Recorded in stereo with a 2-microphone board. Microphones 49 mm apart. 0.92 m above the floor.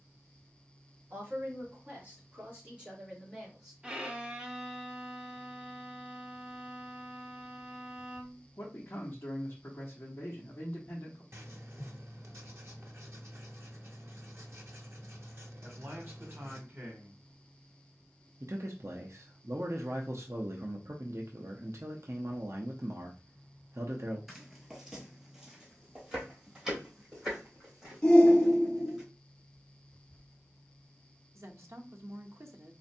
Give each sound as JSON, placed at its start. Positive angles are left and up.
{"t": 1.1, "sound": "a woman speaking", "side_deg": -45, "distance_m": 1.6}
{"t": 3.8, "sound": "a violin", "side_deg": -15, "distance_m": 0.7}
{"t": 8.6, "sound": "a man speaking", "side_deg": 30, "distance_m": 1.0}
{"t": 11.3, "sound": "writing", "side_deg": -50, "distance_m": 0.8}
{"t": 15.6, "sound": "a man speaking", "side_deg": -40, "distance_m": 1.1}
{"t": 18.4, "sound": "a man speaking", "side_deg": -60, "distance_m": 0.6}
{"t": 24.3, "sound": "footsteps", "side_deg": -5, "distance_m": 1.0}
{"t": 28.0, "sound": "a shout", "side_deg": 15, "distance_m": 1.1}
{"t": 31.4, "sound": "a woman speaking", "side_deg": -55, "distance_m": 0.7}